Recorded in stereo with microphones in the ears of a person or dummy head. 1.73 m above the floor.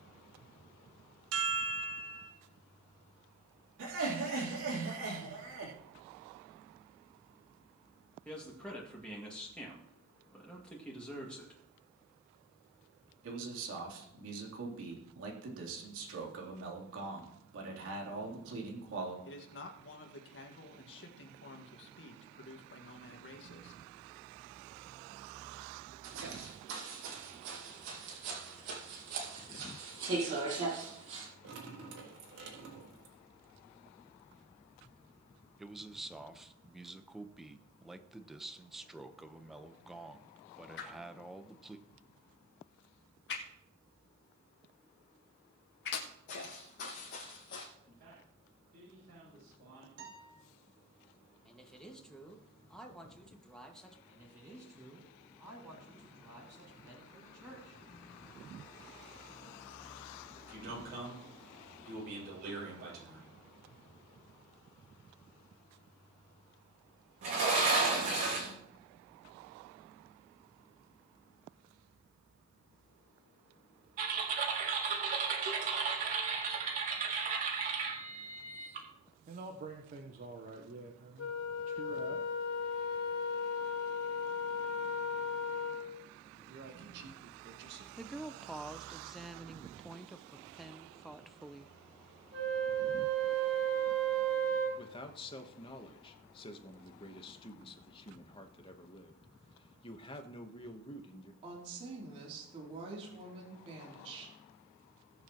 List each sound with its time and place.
1.3 s a chime: 80° right, 2 m
3.8 s laughter: 75° right (ahead or behind), 3.5 m
8.2 s a man speaking: 15° left (ahead or behind), 2 m
13.2 s a man speaking: 75° right (ahead or behind), 3.5 m
19.2 s a man speaking: 70° left (ahead or behind), 1.7 m
26.0 s footsteps: 65° right (ahead or behind), 5 m; by 31.3 s 35° right (ahead or behind), 3.5 m
31.4 s dripping: 90° right, 4 m
35.6 s a man speaking: 5° left (ahead or behind), 0.9 m
40.8 s a whoosh: 60° left (ahead or behind), 1.5 m
46.3 s footsteps: 45° left (ahead or behind), 4.5 m; by 47.7 s 40° left (ahead or behind), 3.5 m
47.9 s a man speaking: 45° right (ahead or behind), 6.5 m
50.0 s a guitar: 70° right (ahead or behind), 5 m
51.5 s a man speaking: 10° left (ahead or behind), 1.7 m
54.1 s a man speaking: 15° right (ahead or behind), 5.5 m
60.4 s a man speaking: 50° right (ahead or behind), 6.5 m
67.2 s a sliding door: 50° right (ahead or behind), 4 m
74.0 s typing on a keyboard: 45° right (ahead or behind), 1.9 m
79.3 s a man speaking: 40° right (ahead or behind), 0.9 m
81.2 s a flute: 85° left, 0.7 m
86.5 s a man speaking: 55° right (ahead or behind), 1.3 m
88.0 s a woman speaking: 5° left (ahead or behind), 0.6 m
92.3 s a flute: 50° right (ahead or behind), 6.5 m
94.8 s a man speaking: 35° left (ahead or behind), 1.1 m
101.4 s a woman speaking: 30° right (ahead or behind), 3 m